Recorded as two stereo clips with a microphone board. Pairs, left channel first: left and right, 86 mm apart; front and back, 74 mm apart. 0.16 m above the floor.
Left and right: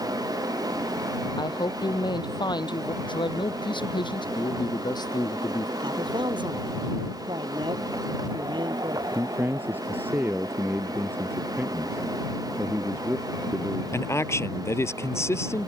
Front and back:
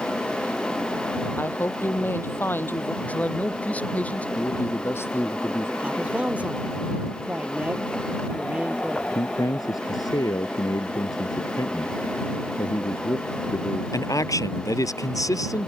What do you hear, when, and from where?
1.4 s a woman speaking: 60° left
3.0 s a man speaking: 70° left
4.3 s a man speaking: 55° left
5.8 s a man speaking: 110° right
9.2 s a man speaking: 25° right
13.9 s a man speaking: 35° left